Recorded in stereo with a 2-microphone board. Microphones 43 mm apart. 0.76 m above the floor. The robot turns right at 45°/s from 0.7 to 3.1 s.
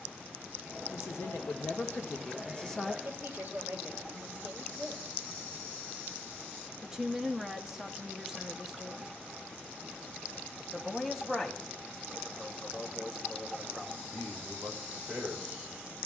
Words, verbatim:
Missus Indet would never forgive you. And society... The teachers will make it. The two men in red stopped on either side of the store. The boy is right. Those little boys and girls are from. He who must prepare.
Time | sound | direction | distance
0.9 | a woman speaking | 80° left | 1.6 m
3.0 | a woman speaking | 40° right (ahead or behind) | 4 m
6.8 | a woman speaking | 10° right (ahead or behind) | 1.1 m
10.7 | a man speaking | 10° right (ahead or behind) | 3.5 m
14.0 | a man speaking | 50° right (ahead or behind) | 3.5 m